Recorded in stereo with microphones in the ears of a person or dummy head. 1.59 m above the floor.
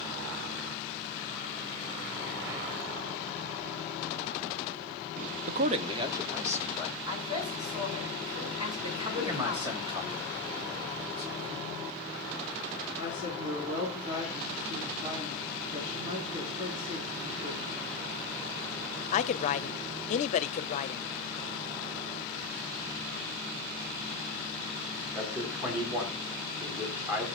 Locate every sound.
5.5 s a man speaking: 60° right (ahead or behind), 0.6 m; by 7.0 s 15° right (ahead or behind), 2.5 m
7.1 s a woman speaking: 25° right (ahead or behind), 5.5 m
9.2 s a man speaking: 25° right (ahead or behind), 3 m
13.0 s a woman speaking: 35° right (ahead or behind), 4 m
19.1 s a man speaking: 40° left (ahead or behind), 0.7 m
25.1 s a man speaking: 10° right (ahead or behind), 3.5 m